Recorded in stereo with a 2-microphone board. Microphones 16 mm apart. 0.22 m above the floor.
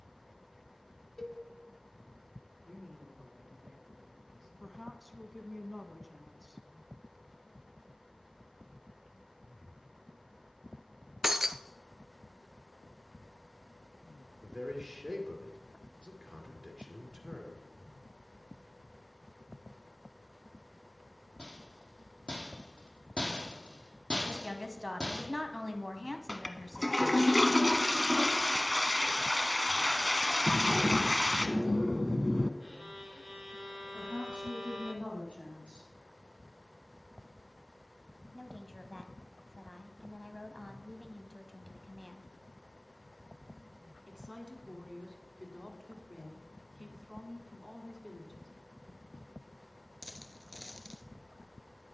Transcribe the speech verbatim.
Perhaps you'll give me another chance. The very shape of it is a contradiction in terms. His youngest daughter was not only more handsome than her sister, perhaps you'll give me another chance. No danger of that, said I, and then I rode on, leaving him to return to the command. Excited warriors, bedaubed with red, came thronging from all his villages.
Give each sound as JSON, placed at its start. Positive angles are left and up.
{"t": 1.2, "sound": "a cowbell", "side_deg": 20, "distance_m": 0.7}
{"t": 2.6, "sound": "a man speaking", "side_deg": 0, "distance_m": 5.0}
{"t": 4.6, "sound": "a woman speaking", "side_deg": -5, "distance_m": 1.6}
{"t": 11.2, "sound": "breaking glass", "side_deg": -25, "distance_m": 0.7}
{"t": 14.4, "sound": "a man speaking", "side_deg": -65, "distance_m": 2.5}
{"t": 21.4, "sound": "a rattle", "side_deg": 65, "distance_m": 2.5}
{"t": 24.2, "sound": "a woman speaking", "side_deg": -35, "distance_m": 1.3}
{"t": 26.3, "sound": "a toilet flushing", "side_deg": 20, "distance_m": 1.0}
{"t": 30.5, "sound": "a sliding door", "side_deg": 35, "distance_m": 0.7}
{"t": 32.6, "sound": "a violin", "side_deg": -70, "distance_m": 1.1}
{"t": 33.9, "sound": "a woman speaking", "side_deg": -70, "distance_m": 6.0}
{"t": 38.3, "sound": "a woman speaking", "side_deg": -30, "distance_m": 1.2}
{"t": 44.1, "sound": "a woman speaking", "side_deg": 45, "distance_m": 1.9}
{"t": 50.0, "sound": "a dropped coin", "side_deg": 45, "distance_m": 0.8}